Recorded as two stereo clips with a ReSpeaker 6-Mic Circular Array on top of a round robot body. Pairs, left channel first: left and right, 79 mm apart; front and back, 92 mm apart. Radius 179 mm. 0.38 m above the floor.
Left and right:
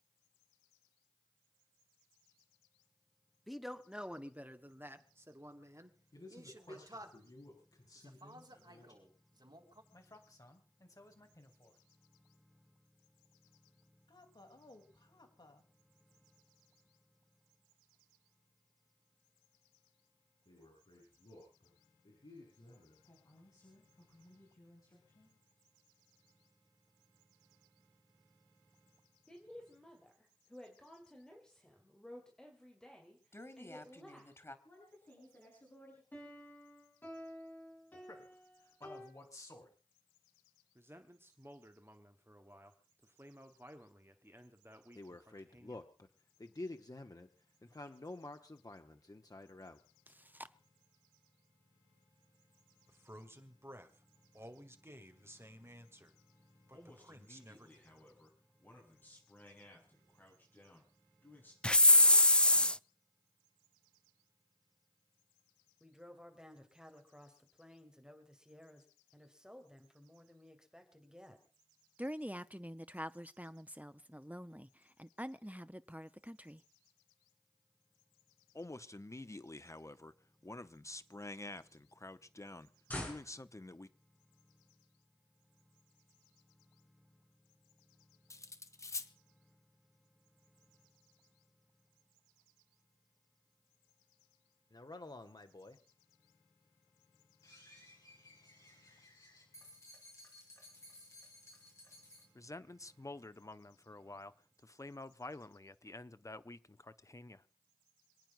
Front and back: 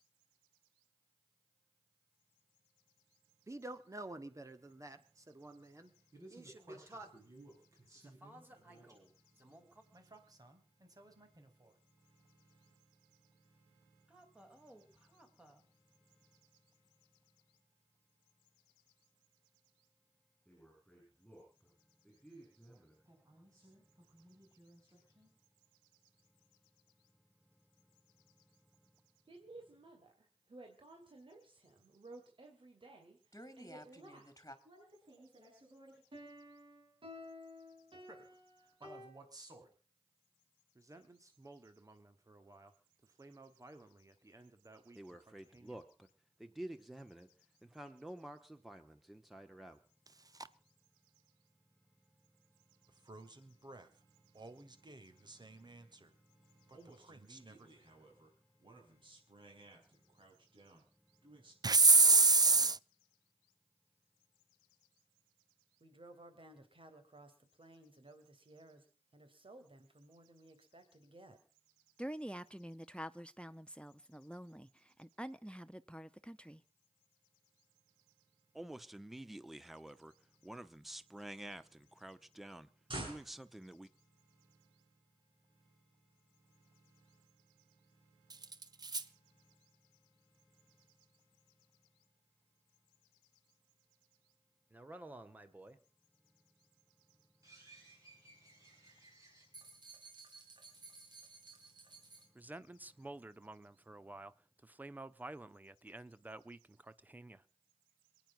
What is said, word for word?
We don't know any better than that, said one man. It isn't you should be taught. For you of conceiving. The farther I go, the more cock my frock's on, and so is my pinafore. Papa, oh, Papa. They were afraid to look, but they did examine it. Have I, sir, comprehended your instruction? Sydney's mother, who had gone to nurse him, wrote every day. During the afternoon, the trap. One of the things that our sorority. But of what sort? Resentment smoldered among them for a while, to flame out violently at the end of that week. They were afraid to look, but they did examine it and found no marks of violence inside or out. The frozen breath always gave the same answer, but almost the prince never. However, one of them sprang aft and crouched down, doing. We drove our band of cattle across the plains and over the Sierras, and have sold them for more than we expected to get. During the afternoon, the travelers found themselves in a lonely and uninhabited part of the country. Almost immediately, however, one of them sprang aft and crouched down, doing something that we... Now run along, my boy. Resentment smoldered among them for a while, to flame out violently at the end of that week in Cartagena.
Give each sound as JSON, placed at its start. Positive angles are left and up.
{"t": 3.5, "sound": "a man speaking", "azimuth_deg": 180, "distance_m": 1.5}
{"t": 6.1, "sound": "a man speaking", "azimuth_deg": 125, "distance_m": 6.0}
{"t": 8.0, "sound": "a man speaking", "azimuth_deg": -110, "distance_m": 4.5}
{"t": 9.9, "sound": "a man speaking", "azimuth_deg": 135, "distance_m": 3.0}
{"t": 14.1, "sound": "a woman speaking", "azimuth_deg": 100, "distance_m": 4.0}
{"t": 20.4, "sound": "a man speaking", "azimuth_deg": 85, "distance_m": 10.0}
{"t": 23.1, "sound": "a woman speaking", "azimuth_deg": 130, "distance_m": 6.0}
{"t": 29.3, "sound": "a woman speaking", "azimuth_deg": 170, "distance_m": 3.0}
{"t": 33.3, "sound": "a woman speaking", "azimuth_deg": 45, "distance_m": 2.0}
{"t": 34.6, "sound": "a woman speaking", "azimuth_deg": 150, "distance_m": 7.5}
{"t": 36.1, "sound": "a piano", "azimuth_deg": 155, "distance_m": 6.5}
{"t": 38.1, "sound": "a man speaking", "azimuth_deg": 135, "distance_m": 4.5}
{"t": 40.8, "sound": "a man speaking", "azimuth_deg": -140, "distance_m": 1.6}
{"t": 45.0, "sound": "a man speaking", "azimuth_deg": 95, "distance_m": 1.3}
{"t": 50.1, "sound": "chewing", "azimuth_deg": -150, "distance_m": 0.8}
{"t": 52.9, "sound": "a man speaking", "azimuth_deg": -145, "distance_m": 2.5}
{"t": 56.7, "sound": "a man speaking", "azimuth_deg": 155, "distance_m": 5.5}
{"t": 61.6, "sound": "a hiss", "azimuth_deg": 160, "distance_m": 0.5}
{"t": 65.8, "sound": "a woman speaking", "azimuth_deg": -170, "distance_m": 3.0}
{"t": 72.0, "sound": "a woman speaking", "azimuth_deg": -60, "distance_m": 0.8}
{"t": 78.5, "sound": "a man speaking", "azimuth_deg": 95, "distance_m": 1.2}
{"t": 82.9, "sound": "a door slam", "azimuth_deg": 160, "distance_m": 5.5}
{"t": 88.3, "sound": "cutlery clinking", "azimuth_deg": 140, "distance_m": 1.0}
{"t": 94.7, "sound": "a man speaking", "azimuth_deg": 110, "distance_m": 1.9}
{"t": 97.4, "sound": "a bird", "azimuth_deg": 125, "distance_m": 7.5}
{"t": 99.5, "sound": "keys jangling", "azimuth_deg": 140, "distance_m": 4.5}
{"t": 102.3, "sound": "a man speaking", "azimuth_deg": 115, "distance_m": 1.0}